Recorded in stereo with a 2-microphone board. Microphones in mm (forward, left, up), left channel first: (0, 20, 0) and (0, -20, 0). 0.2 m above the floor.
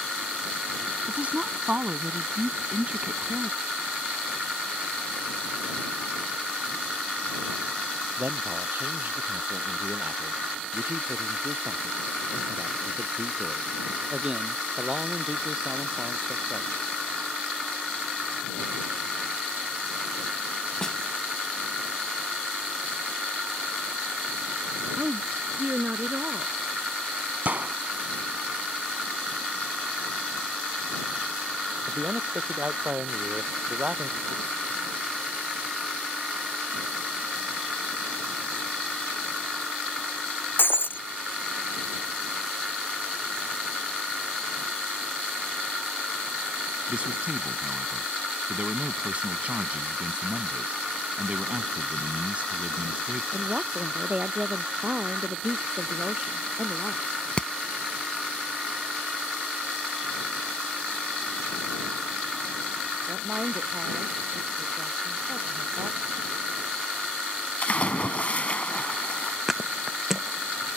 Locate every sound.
1.1 s a woman speaking: 40° right (ahead or behind)
8.2 s a man speaking: 65° right (ahead or behind)
14.1 s a man speaking: 25° right (ahead or behind)
20.8 s a snare drum: 20° left (ahead or behind)
25.0 s a woman speaking: 45° right (ahead or behind)
27.4 s a gunshot: 50° right (ahead or behind)
31.9 s a man speaking: 45° right (ahead or behind)
40.6 s breaking glass: 65° left (ahead or behind)
46.9 s a man speaking: 40° right (ahead or behind)
53.3 s a woman speaking: 35° right (ahead or behind)
57.4 s hammering: 30° left (ahead or behind)
63.1 s a woman speaking: 40° right (ahead or behind)
67.6 s a splash: 35° left (ahead or behind)
69.5 s a thud: 10° right (ahead or behind)